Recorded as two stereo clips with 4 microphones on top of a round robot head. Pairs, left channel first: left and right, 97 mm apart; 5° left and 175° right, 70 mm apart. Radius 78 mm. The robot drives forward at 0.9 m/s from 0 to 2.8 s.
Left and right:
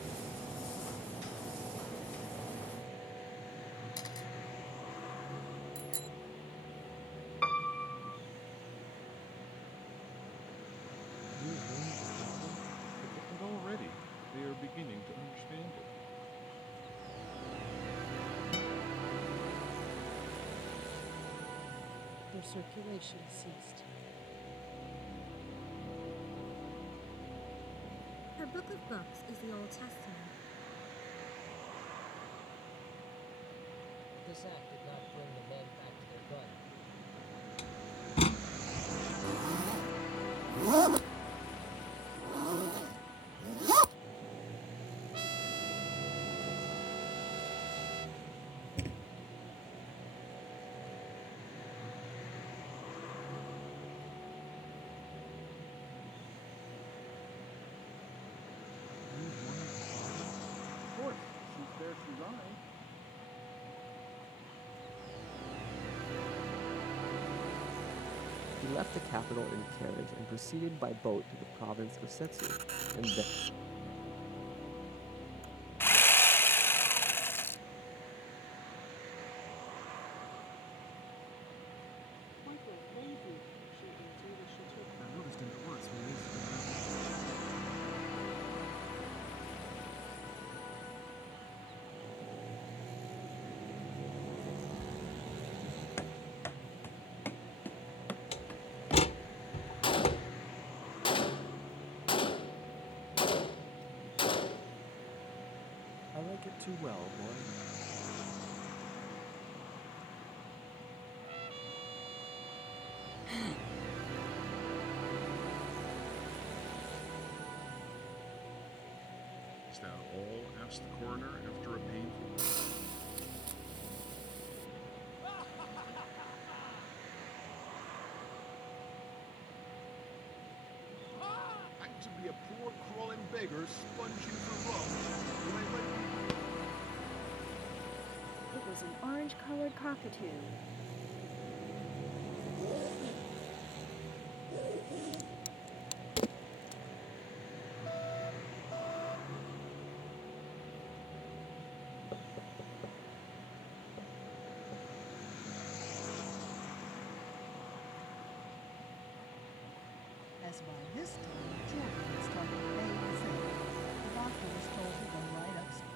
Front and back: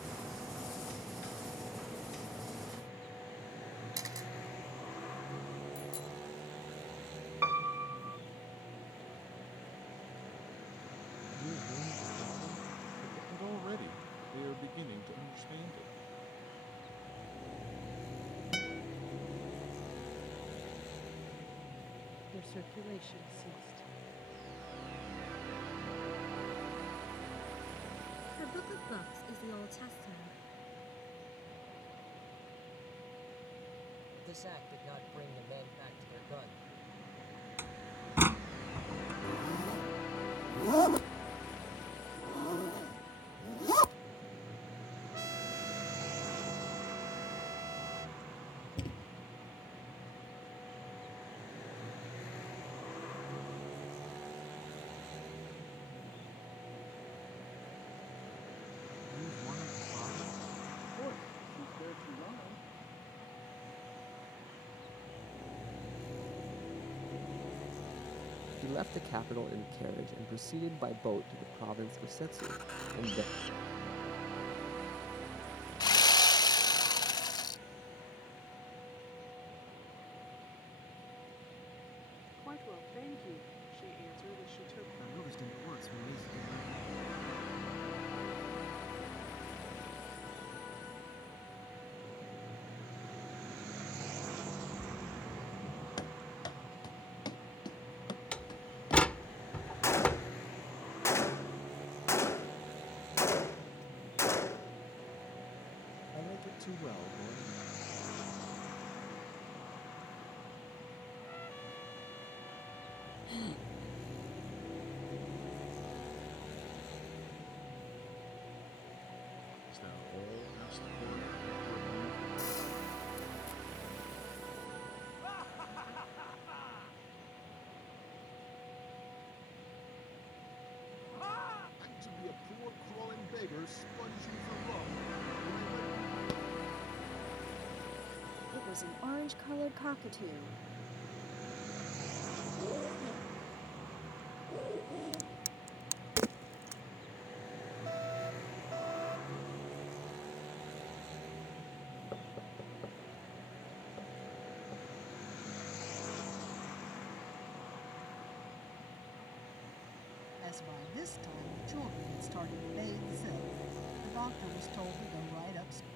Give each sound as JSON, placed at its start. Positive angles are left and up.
{"t": 3.9, "sound": "a camera shutter", "azimuth_deg": 150}
{"t": 5.8, "sound": "a bicycle bell", "azimuth_deg": -40}
{"t": 7.4, "sound": "a piano", "azimuth_deg": 165}
{"t": 11.3, "sound": "a man speaking", "azimuth_deg": -65}
{"t": 13.3, "sound": "a man speaking", "azimuth_deg": 170}
{"t": 18.5, "sound": "a guitar", "azimuth_deg": 100}
{"t": 22.3, "sound": "a woman speaking", "azimuth_deg": -70}
{"t": 28.4, "sound": "a woman speaking", "azimuth_deg": 35}
{"t": 34.1, "sound": "a man speaking", "azimuth_deg": 145}
{"t": 37.6, "sound": "a door slam", "azimuth_deg": 125}
{"t": 39.2, "sound": "a zipper", "azimuth_deg": -45}
{"t": 45.1, "sound": "a trumpet", "azimuth_deg": -130}
{"t": 48.8, "sound": "a thud", "azimuth_deg": -25}
{"t": 59.0, "sound": "a man speaking", "azimuth_deg": 125}
{"t": 60.7, "sound": "a man speaking", "azimuth_deg": -30}
{"t": 68.6, "sound": "a man speaking", "azimuth_deg": -150}
{"t": 72.2, "sound": "a camera shutter", "azimuth_deg": -80}
{"t": 75.8, "sound": "sawing", "azimuth_deg": 25}
{"t": 82.4, "sound": "a woman speaking", "azimuth_deg": 85}
{"t": 85.0, "sound": "a man speaking", "azimuth_deg": 30}
{"t": 94.6, "sound": "a splash", "azimuth_deg": -55}
{"t": 96.0, "sound": "running footsteps", "azimuth_deg": 25}
{"t": 98.3, "sound": "a door slam", "azimuth_deg": 75}
{"t": 99.8, "sound": "a gunshot", "azimuth_deg": 55}
{"t": 106.1, "sound": "a man speaking", "azimuth_deg": -20}
{"t": 111.2, "sound": "a trumpet", "azimuth_deg": -70}
{"t": 113.3, "sound": "a gasp", "azimuth_deg": 5}
{"t": 119.7, "sound": "a man speaking", "azimuth_deg": 5}
{"t": 122.4, "sound": "a hiss", "azimuth_deg": -50}
{"t": 125.2, "sound": "laughter", "azimuth_deg": 55}
{"t": 131.8, "sound": "a man speaking", "azimuth_deg": -10}
{"t": 136.3, "sound": "a rattle", "azimuth_deg": 10}
{"t": 138.5, "sound": "a woman speaking", "azimuth_deg": 170}
{"t": 142.6, "sound": "a zipper", "azimuth_deg": -90}
{"t": 145.1, "sound": "a crack", "azimuth_deg": 140}
{"t": 147.9, "sound": "a fire alarm", "azimuth_deg": 145}
{"t": 152.1, "sound": "knocking", "azimuth_deg": 55}
{"t": 160.4, "sound": "a woman speaking", "azimuth_deg": 155}